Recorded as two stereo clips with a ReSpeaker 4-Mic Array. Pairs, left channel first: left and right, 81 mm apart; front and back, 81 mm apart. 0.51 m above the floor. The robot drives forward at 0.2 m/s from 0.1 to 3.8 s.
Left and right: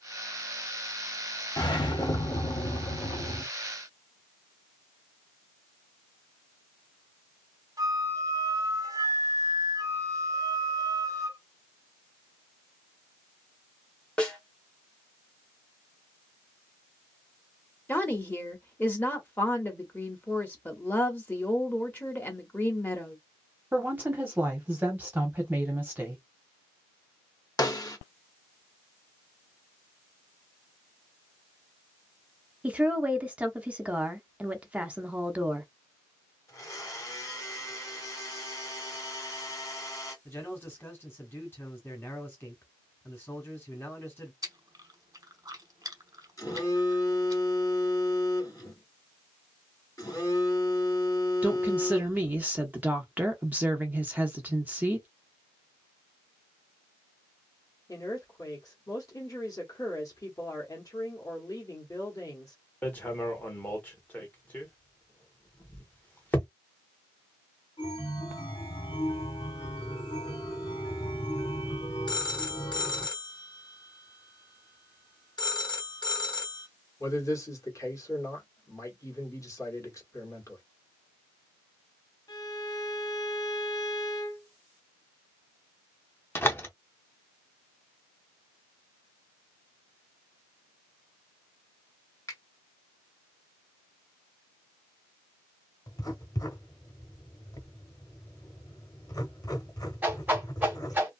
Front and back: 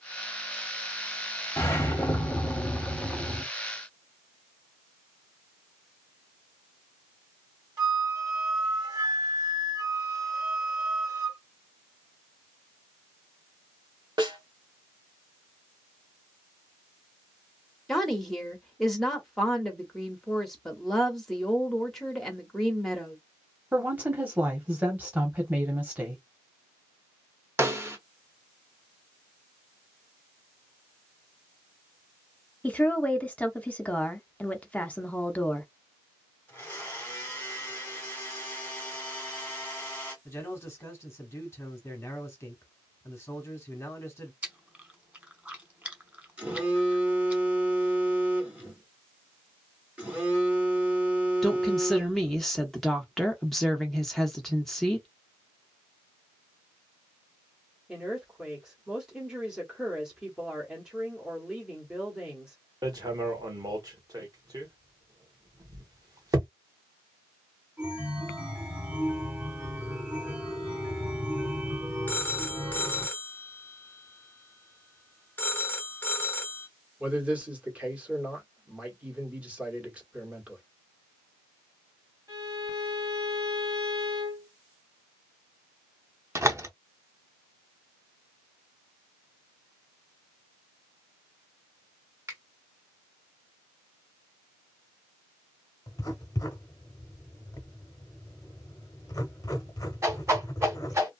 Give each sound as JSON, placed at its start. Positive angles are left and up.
{"t": 1.6, "sound": "a whoosh", "azimuth_deg": 60, "distance_m": 0.8}
{"t": 7.8, "sound": "a flute", "azimuth_deg": -135, "distance_m": 1.0}
{"t": 14.2, "sound": "a snare drum", "azimuth_deg": 170, "distance_m": 1.1}
{"t": 17.9, "sound": "a woman speaking", "azimuth_deg": 80, "distance_m": 0.7}
{"t": 23.7, "sound": "a woman speaking", "azimuth_deg": -130, "distance_m": 0.8}
{"t": 27.6, "sound": "a snare drum", "azimuth_deg": 125, "distance_m": 0.7}
{"t": 32.6, "sound": "a woman speaking", "azimuth_deg": -45, "distance_m": 0.7}
{"t": 36.5, "sound": "a blender", "azimuth_deg": 55, "distance_m": 1.2}
{"t": 40.2, "sound": "a man speaking", "azimuth_deg": 35, "distance_m": 1.3}
{"t": 44.4, "sound": "chewing", "azimuth_deg": -110, "distance_m": 0.8}
{"t": 46.4, "sound": "a phone buzzing", "azimuth_deg": 115, "distance_m": 1.6}
{"t": 51.4, "sound": "a woman speaking", "azimuth_deg": -80, "distance_m": 1.0}
{"t": 57.9, "sound": "a woman speaking", "azimuth_deg": 100, "distance_m": 1.1}
{"t": 62.8, "sound": "hammering", "azimuth_deg": 155, "distance_m": 1.1}
{"t": 67.8, "sound": "a chime", "azimuth_deg": 110, "distance_m": 1.6}
{"t": 72.1, "sound": "a phone ringing", "azimuth_deg": 70, "distance_m": 0.7}
{"t": 77.0, "sound": "a man speaking", "azimuth_deg": 115, "distance_m": 1.3}
{"t": 82.3, "sound": "a violin", "azimuth_deg": 130, "distance_m": 1.6}
{"t": 86.3, "sound": "a door slam", "azimuth_deg": 145, "distance_m": 0.6}
{"t": 92.3, "sound": "a finger snap", "azimuth_deg": 130, "distance_m": 1.2}
{"t": 95.9, "sound": "writing", "azimuth_deg": 45, "distance_m": 0.7}
{"t": 100.0, "sound": "a whoosh", "azimuth_deg": -145, "distance_m": 1.0}